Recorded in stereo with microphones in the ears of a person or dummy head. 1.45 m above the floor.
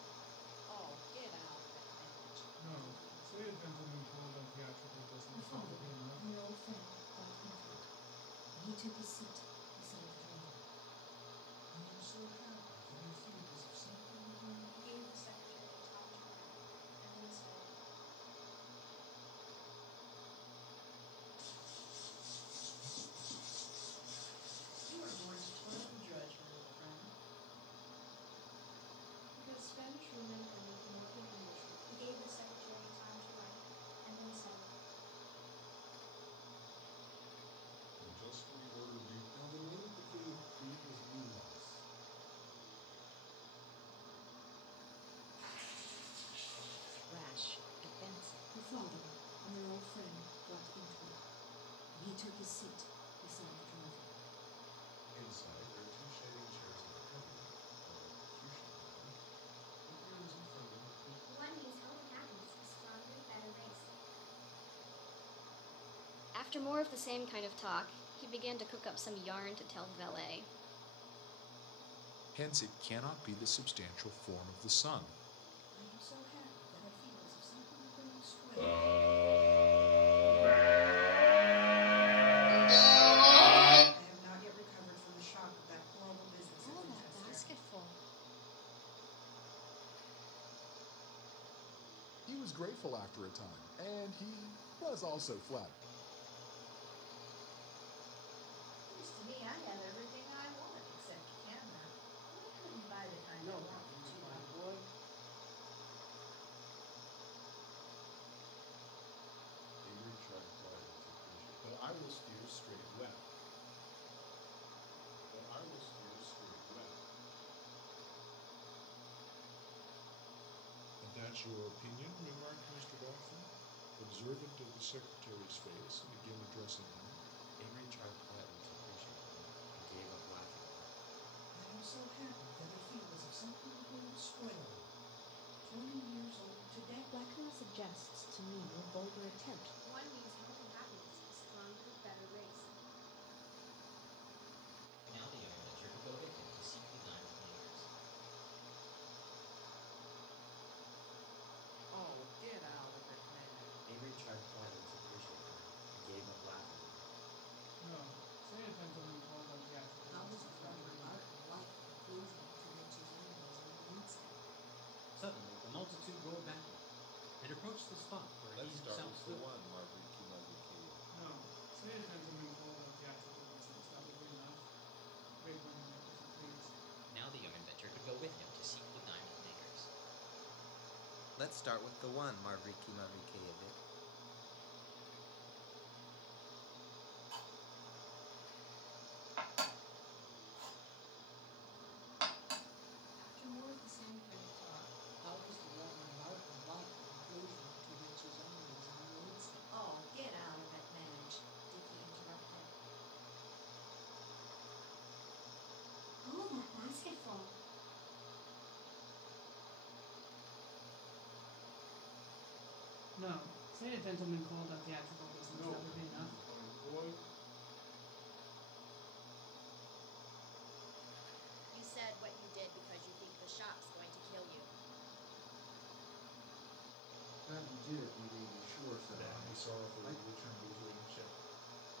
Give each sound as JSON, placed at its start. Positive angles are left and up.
{"t": 0.7, "sound": "a woman speaking", "side_deg": 10, "distance_m": 1.3}
{"t": 2.6, "sound": "a woman speaking", "side_deg": -75, "distance_m": 3.0}
{"t": 5.3, "sound": "a woman speaking", "side_deg": 40, "distance_m": 2.0}
{"t": 11.7, "sound": "a man speaking", "side_deg": -80, "distance_m": 3.0}
{"t": 14.7, "sound": "a woman speaking", "side_deg": 55, "distance_m": 3.5}
{"t": 21.4, "sound": "scissors", "side_deg": 45, "distance_m": 1.7}
{"t": 24.9, "sound": "a woman speaking", "side_deg": -65, "distance_m": 3.5}
{"t": 29.4, "sound": "a woman speaking", "side_deg": -70, "distance_m": 4.0}
{"t": 31.9, "sound": "a woman speaking", "side_deg": -50, "distance_m": 1.8}
{"t": 38.0, "sound": "a man speaking", "side_deg": 80, "distance_m": 1.6}
{"t": 39.3, "sound": "a man speaking", "side_deg": -75, "distance_m": 4.0}
{"t": 45.4, "sound": "dripping", "side_deg": -65, "distance_m": 3.0}
{"t": 47.1, "sound": "a woman speaking", "side_deg": -10, "distance_m": 0.6}
{"t": 48.5, "sound": "a woman speaking", "side_deg": 75, "distance_m": 3.0}
{"t": 55.1, "sound": "a man speaking", "side_deg": 75, "distance_m": 3.5}
{"t": 61.3, "sound": "a woman speaking", "side_deg": -80, "distance_m": 4.5}
{"t": 66.3, "sound": "a woman speaking", "side_deg": 0, "distance_m": 0.7}
{"t": 72.3, "sound": "a man speaking", "side_deg": 65, "distance_m": 0.5}
{"t": 75.7, "sound": "a man speaking", "side_deg": 30, "distance_m": 1.7}
{"t": 78.6, "sound": "a scream", "side_deg": 85, "distance_m": 3.5}
{"t": 83.9, "sound": "a woman speaking", "side_deg": 65, "distance_m": 2.5}
{"t": 86.6, "sound": "a woman speaking", "side_deg": 20, "distance_m": 0.7}
{"t": 92.3, "sound": "a man speaking", "side_deg": 15, "distance_m": 0.6}
{"t": 98.9, "sound": "a woman speaking", "side_deg": -30, "distance_m": 2.5}
{"t": 103.4, "sound": "a man speaking", "side_deg": -25, "distance_m": 1.3}
{"t": 109.8, "sound": "a man speaking", "side_deg": -70, "distance_m": 2.5}
{"t": 111.6, "sound": "a man speaking", "side_deg": 80, "distance_m": 1.3}
{"t": 115.3, "sound": "a man speaking", "side_deg": 75, "distance_m": 3.0}
{"t": 121.0, "sound": "a man speaking", "side_deg": -45, "distance_m": 1.0}
{"t": 127.6, "sound": "a man speaking", "side_deg": 60, "distance_m": 0.9}
{"t": 131.5, "sound": "a man speaking", "side_deg": -45, "distance_m": 3.0}
{"t": 137.1, "sound": "a woman speaking", "side_deg": 35, "distance_m": 0.7}
{"t": 139.8, "sound": "a woman speaking", "side_deg": -75, "distance_m": 1.7}
{"t": 145.1, "sound": "a man speaking", "side_deg": -40, "distance_m": 3.0}
{"t": 151.9, "sound": "a woman speaking", "side_deg": -75, "distance_m": 0.9}
{"t": 153.9, "sound": "a man speaking", "side_deg": -85, "distance_m": 3.0}
{"t": 157.8, "sound": "a woman speaking", "side_deg": 30, "distance_m": 2.0}
{"t": 160.1, "sound": "a woman speaking", "side_deg": -75, "distance_m": 1.7}
{"t": 165.2, "sound": "a man speaking", "side_deg": 5, "distance_m": 1.3}
{"t": 168.5, "sound": "a man speaking", "side_deg": -30, "distance_m": 0.8}
{"t": 171.1, "sound": "a woman speaking", "side_deg": -75, "distance_m": 2.0}
{"t": 177.1, "sound": "a man speaking", "side_deg": -55, "distance_m": 1.0}
{"t": 181.4, "sound": "a man speaking", "side_deg": 85, "distance_m": 0.6}
{"t": 187.3, "sound": "cutlery clinking", "side_deg": -65, "distance_m": 2.0}
{"t": 193.2, "sound": "a woman speaking", "side_deg": 35, "distance_m": 2.0}
{"t": 195.2, "sound": "a woman speaking", "side_deg": -30, "distance_m": 1.3}
{"t": 199.7, "sound": "a woman speaking", "side_deg": -85, "distance_m": 3.0}
{"t": 206.2, "sound": "a woman speaking", "side_deg": -60, "distance_m": 1.3}
{"t": 213.2, "sound": "a woman speaking", "side_deg": -45, "distance_m": 1.1}
{"t": 215.5, "sound": "a man speaking", "side_deg": 70, "distance_m": 2.0}
{"t": 221.7, "sound": "a woman speaking", "side_deg": -65, "distance_m": 0.7}
{"t": 227.5, "sound": "a man speaking", "side_deg": -80, "distance_m": 2.0}
{"t": 229.1, "sound": "a man speaking", "side_deg": -45, "distance_m": 1.4}